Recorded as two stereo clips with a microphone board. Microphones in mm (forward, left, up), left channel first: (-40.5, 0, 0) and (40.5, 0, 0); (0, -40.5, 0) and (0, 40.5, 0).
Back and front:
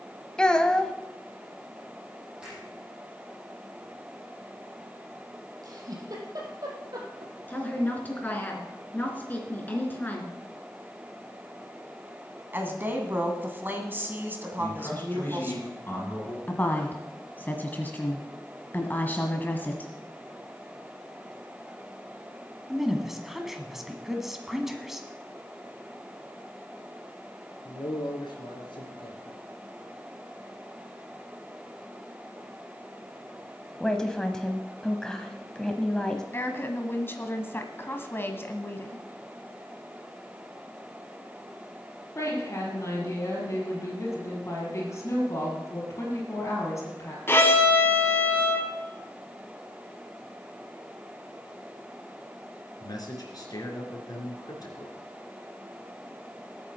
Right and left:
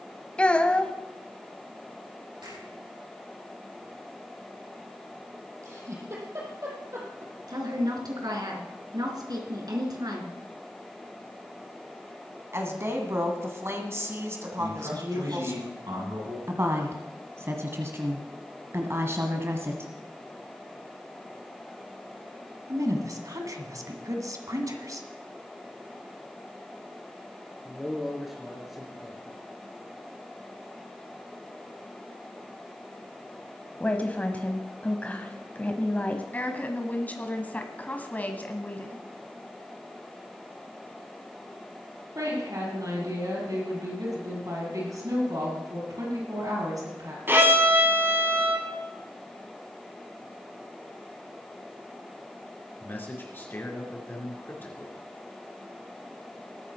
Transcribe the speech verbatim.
two, tell her not to cry out, not speaking any time. As day broke, the flames seized upon this beautiful spot. Abide, said Sir Tristram, and I shall redress it. The men of this country must be good sprinters. No longer smiles in Where to find him? Oh God, grant me light. Erica and the Wind Children sat cross-legged and waited. Frank had an idea they would be visited by a big snowball before twenty-four hours had passed. The message stared up at them cryptically.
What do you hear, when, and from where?
0.4 s a child speaking: 125° right, 0.9 m
2.4 s a finger snap: 80° left, 8.5 m
5.6 s a giggle: 40° left, 3 m
7.5 s a woman speaking: 115° left, 3 m
12.5 s a woman speaking: 50° left, 2 m
14.6 s a man speaking: 120° left, 7.5 m
16.5 s a woman speaking: 125° left, 1.2 m
22.7 s a woman speaking: 85° left, 1.6 m
27.6 s a man speaking: straight behind, 3.5 m
33.8 s a woman speaking: 115° right, 1.0 m
36.3 s a woman speaking: 145° right, 1.2 m
42.1 s a woman speaking: 130° left, 6 m
47.3 s a violin: 140° left, 1.7 m
52.8 s a man speaking: 150° right, 3.5 m